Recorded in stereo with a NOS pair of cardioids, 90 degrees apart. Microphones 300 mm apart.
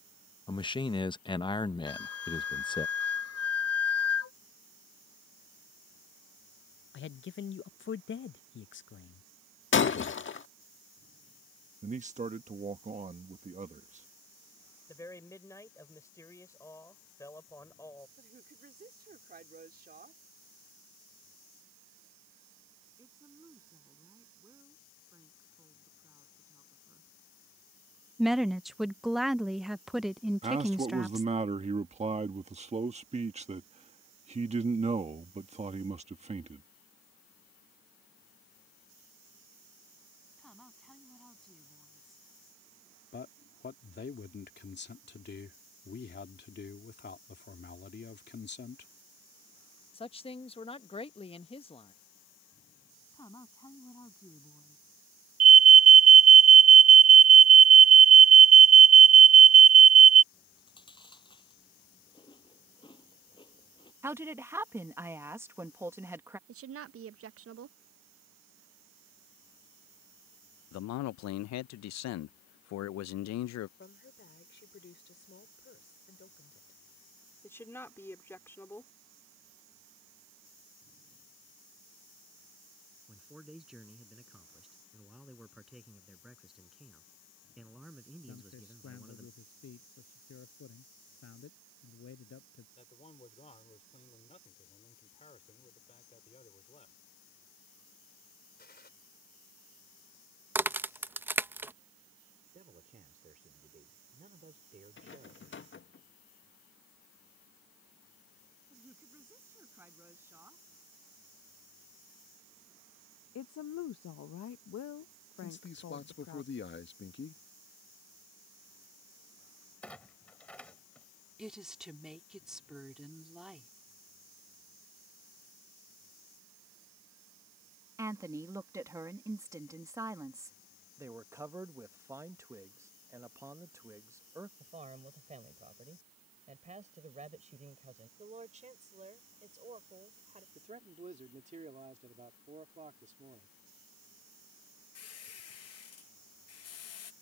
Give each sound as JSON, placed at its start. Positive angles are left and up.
{"t": 0.5, "sound": "a man speaking", "azimuth_deg": 15}
{"t": 1.9, "sound": "a flute", "azimuth_deg": 55}
{"t": 6.9, "sound": "a man speaking", "azimuth_deg": 40}
{"t": 9.7, "sound": "breaking glass", "azimuth_deg": 40}
{"t": 11.8, "sound": "a man speaking", "azimuth_deg": -25}
{"t": 14.9, "sound": "a man speaking", "azimuth_deg": 10}
{"t": 18.2, "sound": "a woman speaking", "azimuth_deg": -30}
{"t": 23.0, "sound": "a woman speaking", "azimuth_deg": -10}
{"t": 28.2, "sound": "a woman speaking", "azimuth_deg": 0}
{"t": 30.4, "sound": "a man speaking", "azimuth_deg": -20}
{"t": 40.4, "sound": "a woman speaking", "azimuth_deg": 0}
{"t": 43.1, "sound": "a man speaking", "azimuth_deg": 35}
{"t": 49.9, "sound": "a woman speaking", "azimuth_deg": 20}
{"t": 53.1, "sound": "a woman speaking", "azimuth_deg": 15}
{"t": 55.4, "sound": "an alarm", "azimuth_deg": -55}
{"t": 60.3, "sound": "chewing", "azimuth_deg": 15}
{"t": 64.0, "sound": "a woman speaking", "azimuth_deg": -10}
{"t": 66.5, "sound": "a woman speaking", "azimuth_deg": -50}
{"t": 70.7, "sound": "a man speaking", "azimuth_deg": 60}
{"t": 73.8, "sound": "a woman speaking", "azimuth_deg": 40}
{"t": 77.4, "sound": "a woman speaking", "azimuth_deg": 10}
{"t": 83.1, "sound": "a man speaking", "azimuth_deg": 0}
{"t": 88.3, "sound": "a man speaking", "azimuth_deg": 55}
{"t": 92.8, "sound": "a man speaking", "azimuth_deg": 20}
{"t": 98.6, "sound": "a gunshot", "azimuth_deg": 30}
{"t": 100.5, "sound": "a crack", "azimuth_deg": -5}
{"t": 102.5, "sound": "a man speaking", "azimuth_deg": -25}
{"t": 105.0, "sound": "a rattle", "azimuth_deg": 40}
{"t": 108.7, "sound": "a woman speaking", "azimuth_deg": -5}
{"t": 113.3, "sound": "a woman speaking", "azimuth_deg": 60}
{"t": 115.4, "sound": "a man speaking", "azimuth_deg": 40}
{"t": 119.8, "sound": "a clunk", "azimuth_deg": 5}
{"t": 121.4, "sound": "a woman speaking", "azimuth_deg": 0}
{"t": 128.0, "sound": "a woman speaking", "azimuth_deg": -10}
{"t": 131.0, "sound": "a man speaking", "azimuth_deg": -10}
{"t": 134.6, "sound": "a man speaking", "azimuth_deg": -25}
{"t": 138.2, "sound": "a woman speaking", "azimuth_deg": -25}
{"t": 140.6, "sound": "a man speaking", "azimuth_deg": -25}
{"t": 144.9, "sound": "a squeak", "azimuth_deg": 55}